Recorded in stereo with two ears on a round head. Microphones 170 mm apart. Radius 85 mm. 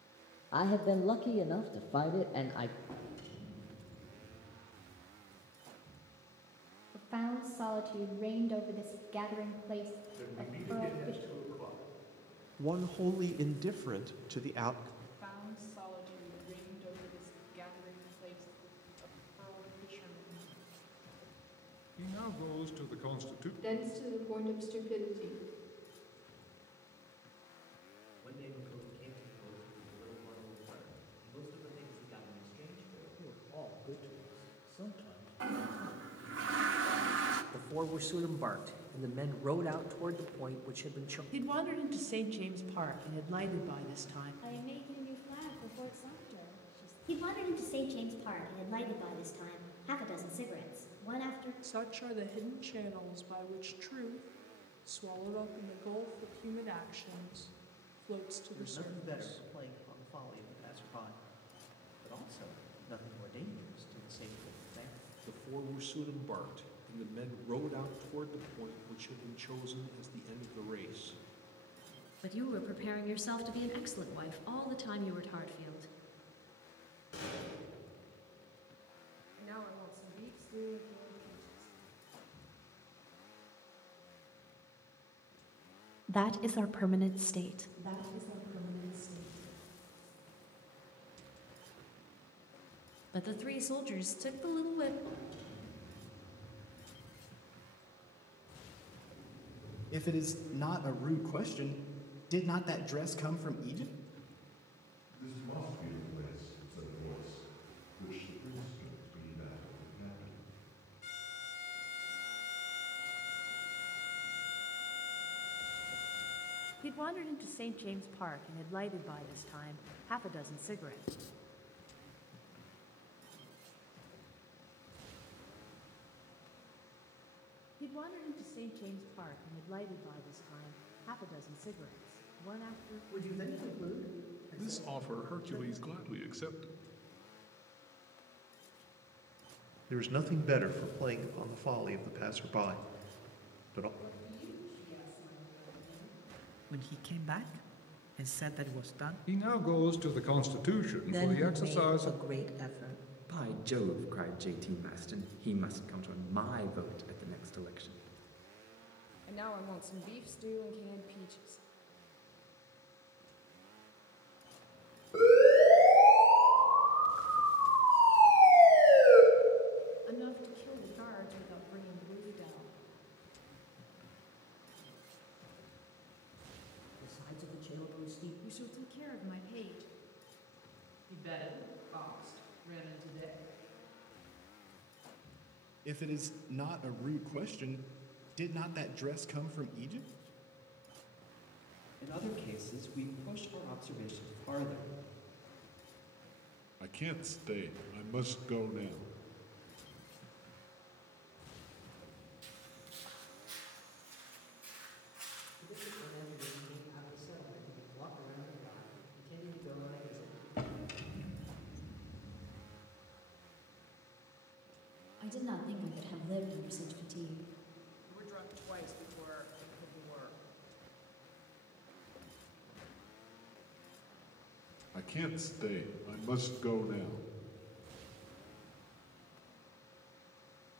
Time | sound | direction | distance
0.5 | a man speaking | 30° left (ahead or behind) | 0.6 m
2.9 | a drawer | 15° left (ahead or behind) | 5.5 m
6.9 | a woman speaking | 10° right (ahead or behind) | 1.2 m
10.2 | a man speaking | 5° left (ahead or behind) | 7 m
12.6 | a man speaking | 25° right (ahead or behind) | 0.6 m
15.0 | a woman speaking | 5° left (ahead or behind) | 2.5 m
22.0 | a man speaking | 75° left (ahead or behind) | 1.0 m
23.6 | a woman speaking | 5° left (ahead or behind) | 4.5 m
28.2 | a man speaking | 10° left (ahead or behind) | 6 m
33.2 | a man speaking | 20° left (ahead or behind) | 1.5 m
35.4 | a toilet flushing | 75° right (ahead or behind) | 1.0 m
37.5 | a man speaking | 15° right (ahead or behind) | 1.1 m
41.3 | a woman speaking | 40° right (ahead or behind) | 1.2 m
44.4 | a woman speaking | 30° left (ahead or behind) | 1.9 m
47.1 | a woman speaking | 40° left (ahead or behind) | 2.5 m
51.6 | a woman speaking | 60° right (ahead or behind) | 1.0 m
58.5 | a man speaking | 25° left (ahead or behind) | 1.7 m
65.3 | a man speaking | 40° right (ahead or behind) | 1.1 m
72.2 | a woman speaking | 75° left (ahead or behind) | 1.4 m
77.1 | a gunshot | 70° left (ahead or behind) | 7.5 m
79.4 | a woman speaking | 65° right (ahead or behind) | 1.3 m
86.1 | a woman speaking | 5° left (ahead or behind) | 0.8 m
87.8 | a woman speaking | 50° right (ahead or behind) | 3 m
93.1 | a woman speaking | 55° left (ahead or behind) | 1.0 m
95.0 | a drawer | 30° left (ahead or behind) | 6 m
99.9 | a man speaking | 20° left (ahead or behind) | 1.1 m
105.1 | a man speaking | 80° left | 7.5 m
111.0 | a violin | 40° left (ahead or behind) | 0.8 m
116.8 | a woman speaking | 10° left (ahead or behind) | 0.7 m
121.1 | writing | 85° left | 0.5 m
127.8 | a woman speaking | 20° left (ahead or behind) | 0.9 m
133.1 | a man speaking | 20° left (ahead or behind) | 4 m
134.6 | a man speaking | centre (ahead or behind) | 1.3 m
139.9 | a man speaking | 50° right (ahead or behind) | 1.0 m
144.0 | a woman speaking | 70° left (ahead or behind) | 7.5 m
146.7 | a man speaking | 70° right (ahead or behind) | 0.7 m
149.3 | a man speaking | 65° left (ahead or behind) | 0.9 m
151.1 | a woman speaking | 15° right (ahead or behind) | 1.3 m
153.3 | a man speaking | 65° right (ahead or behind) | 1.3 m
159.3 | a woman speaking | 25° left (ahead or behind) | 0.7 m
165.1 | a siren | 20° left (ahead or behind) | 7 m
170.1 | a woman speaking | 80° left | 2 m
177.0 | a man speaking | 70° left (ahead or behind) | 1.2 m
178.4 | a woman speaking | 75° left (ahead or behind) | 1.7 m
181.1 | a woman speaking | 80° right | 3.5 m
185.8 | a man speaking | 45° right (ahead or behind) | 0.8 m
192.0 | a man speaking | 45° left (ahead or behind) | 2.5 m
196.8 | a man speaking | 40° right (ahead or behind) | 0.9 m
202.4 | footsteps | 45° right (ahead or behind) | 2.5 m
205.6 | a man speaking | 30° left (ahead or behind) | 5 m
210.6 | a drawer | 50° left (ahead or behind) | 1.5 m
215.2 | a woman speaking | 30° right (ahead or behind) | 3.5 m
218.1 | a woman speaking | 90° left | 1.7 m
224.9 | a man speaking | 20° left (ahead or behind) | 1.4 m